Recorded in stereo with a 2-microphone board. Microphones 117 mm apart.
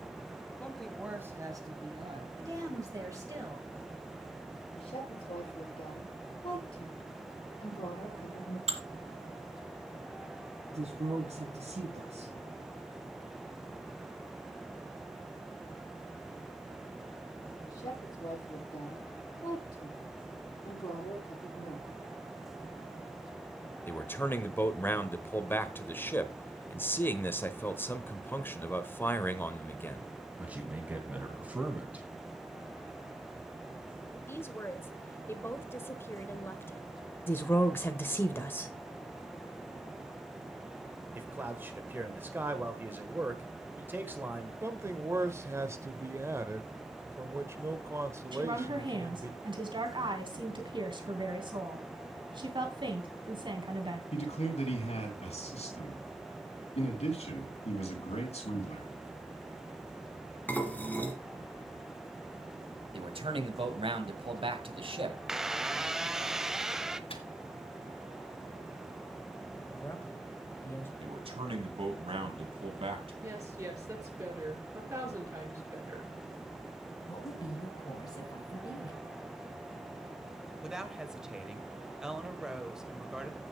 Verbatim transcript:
Something worse has to be done. The dam is there still. Shepherd's wife would have done. Empty. And brought up and these roads have deceived us. Shepherd's wife would have done. Empty. And brought up and They were turning the boat round to pull back to the ship, and seeing this I felt some compunction about firing on them again. But you may get better preferment. These words, they both disappeared and left him. These rogues have deceived us. If clouds should appear in the sky while he is at work, he takes line. Something worse has to be added, from which no consolation. She wrung her hands, and his dark eyes seemed to pierce her very soul. She felt faint and sank on a bed. He declared that he had a sister. In addition, he was a great swimmer. They were turning the boat round to pull back to the ship. Yeah. They were turning the boat round to pull back to Yes, yes, that's better. A thousand times better. What would be your course if I forbade? Without hesitating, Eleanor rose and regarded the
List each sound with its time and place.
0.6 s a man speaking: 15° left (ahead or behind), 1.7 m; by 2.3 s 50° right (ahead or behind), 2.5 m
2.4 s a woman speaking: 30° right (ahead or behind), 2 m
4.8 s a woman speaking: 50° left (ahead or behind), 7.5 m
8.7 s dishes clattering: 60° right (ahead or behind), 1.6 m
10.7 s a woman speaking: 65° right (ahead or behind), 4.5 m
17.7 s a woman speaking: 35° left (ahead or behind), 9 m
23.9 s a man speaking: 20° left (ahead or behind), 1.1 m
30.4 s a man speaking: 15° right (ahead or behind), 3 m
34.1 s a woman speaking: 20° left (ahead or behind), 1.1 m
37.3 s a woman speaking: 20° left (ahead or behind), 1.0 m
41.1 s a man speaking: 15° right (ahead or behind), 1.6 m
44.6 s a man speaking: 20° right (ahead or behind), 1.0 m
48.3 s a woman speaking: 45° right (ahead or behind), 3 m
54.1 s a man speaking: 65° left (ahead or behind), 3.5 m
60.5 s dishes clattering: 15° left (ahead or behind), 2 m
62.9 s a man speaking: 50° right (ahead or behind), 1.7 m
65.3 s a squeak: 5° right (ahead or behind), 0.6 m
67.1 s a microwave: 55° left (ahead or behind), 1.9 m
69.7 s a man speaking: 20° left (ahead or behind), 2.5 m
71.0 s a man speaking: 55° right (ahead or behind), 2.5 m
73.2 s a woman speaking: 30° right (ahead or behind), 4.5 m
77.1 s a woman speaking: 35° left (ahead or behind), 3.5 m
80.6 s a woman speaking: 5° right (ahead or behind), 1.6 m